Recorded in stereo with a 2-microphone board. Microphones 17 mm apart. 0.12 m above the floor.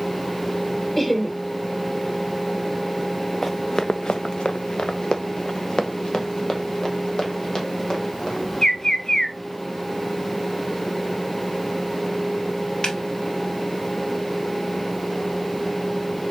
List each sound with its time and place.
1.0 s laughter: 25° left (ahead or behind), 2.5 m
3.4 s running footsteps: 25° left (ahead or behind), 0.7 m; by 8.4 s 35° left (ahead or behind), 3 m
8.6 s a bird: 35° left (ahead or behind), 0.8 m
12.8 s a snare drum: 50° left (ahead or behind), 1.1 m